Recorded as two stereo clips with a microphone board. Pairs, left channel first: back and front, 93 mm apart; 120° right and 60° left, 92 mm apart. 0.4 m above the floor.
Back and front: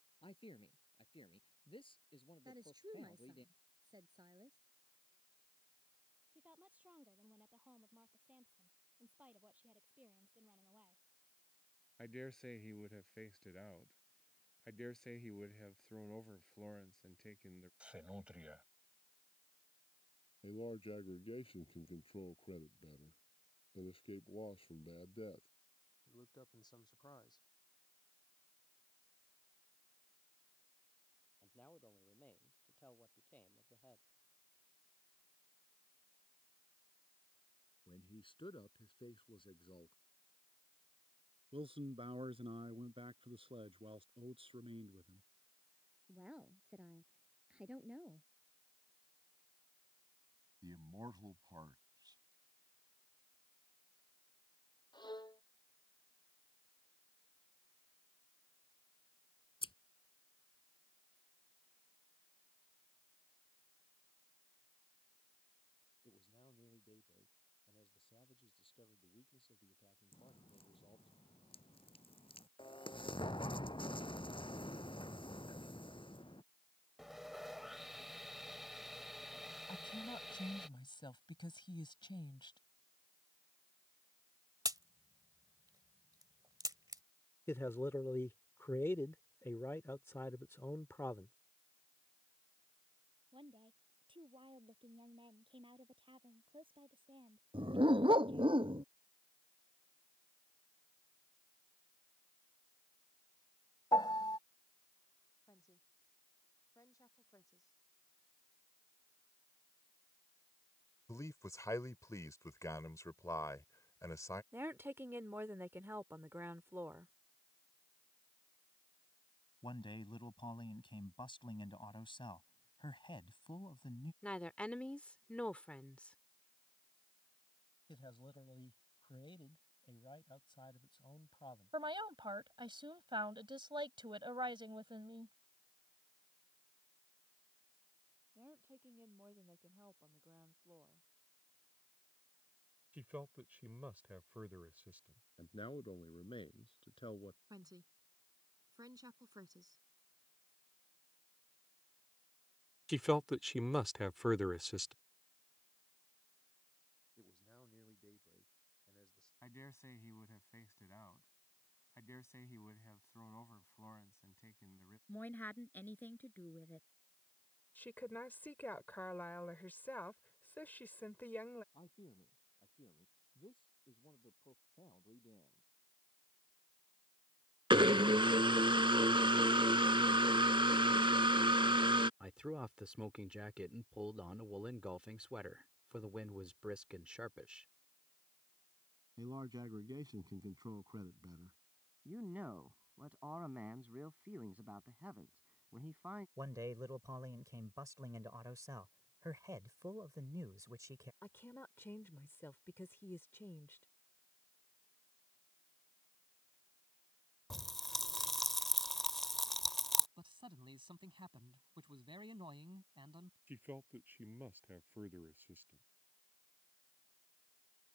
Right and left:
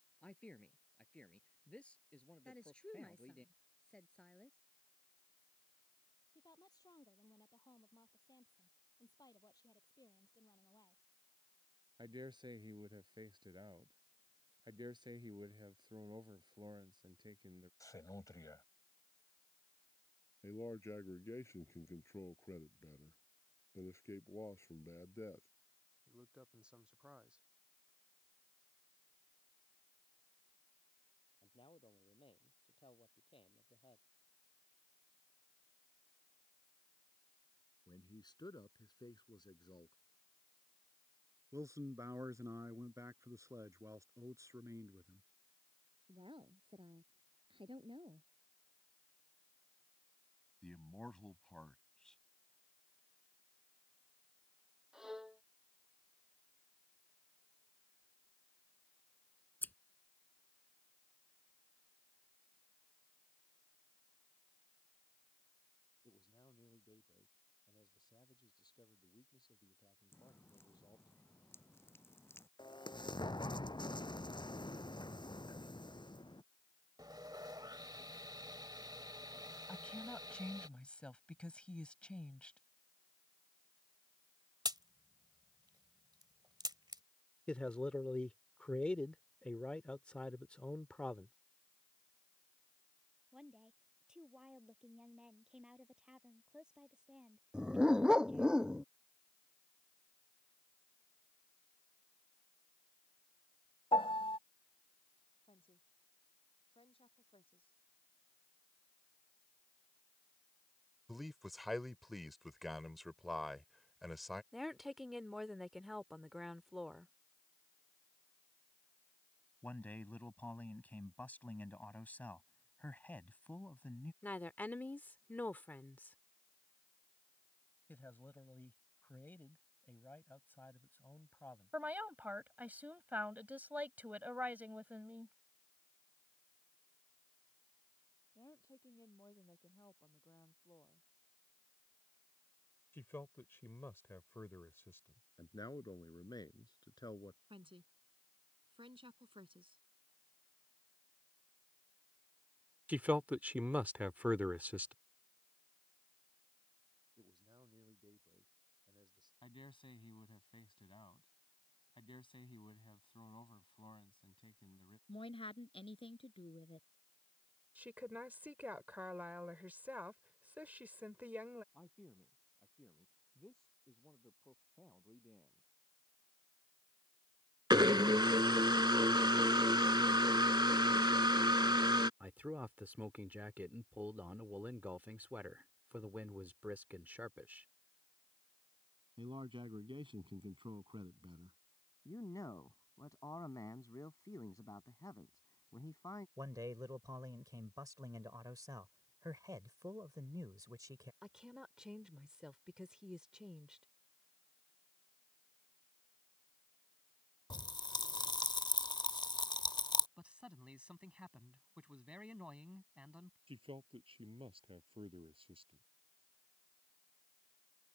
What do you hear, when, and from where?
0.2 s a man speaking: 160° left
2.5 s a woman speaking: 40° right
6.3 s a woman speaking: 75° right
12.0 s a man speaking: 95° left
17.8 s a man speaking: 75° right
20.4 s a man speaking: straight behind
26.1 s a man speaking: 140° left
31.4 s a man speaking: 105° right
37.9 s a man speaking: 160° right
41.5 s a man speaking: 5° left
46.1 s a woman speaking: 80° left
50.6 s a man speaking: 40° right
54.9 s a violin: 145° left
59.6 s scissors: 170° left
66.0 s a man speaking: 165° right
70.1 s dripping: 175° left
72.6 s an explosion: 155° right
77.0 s sawing: 85° left
79.7 s a woman speaking: 165° left
84.7 s a crack: 35° left
87.5 s a man speaking: 175° left
93.3 s a woman speaking: 20° right
97.5 s a dog barking: 20° right
103.9 s a piano: 140° right
105.5 s a woman speaking: 130° right
111.1 s a man speaking: 150° left
114.5 s a woman speaking: 25° right
119.6 s a man speaking: 170° left
124.2 s a woman speaking: 135° right
127.9 s a man speaking: 175° left
131.7 s a woman speaking: 10° right
138.3 s a woman speaking: 65° right
142.9 s a man speaking: 65° right
145.4 s a man speaking: 160° right
147.5 s a woman speaking: 45° left
152.9 s a man speaking: 85° left
157.2 s a man speaking: 100° left
159.4 s a man speaking: 120° right
165.1 s a woman speaking: 110° right
167.8 s a woman speaking: 120° left
171.7 s a man speaking: 155° left
177.7 s a blender: 25° left
182.2 s a man speaking: 60° left
189.2 s a man speaking: 40° left
192.1 s a man speaking: 70° right
196.4 s a man speaking: 35° left
201.2 s a woman speaking: 135° left
207.5 s a pop: 95° right
210.2 s a man speaking: 15° right
213.5 s a man speaking: 70° left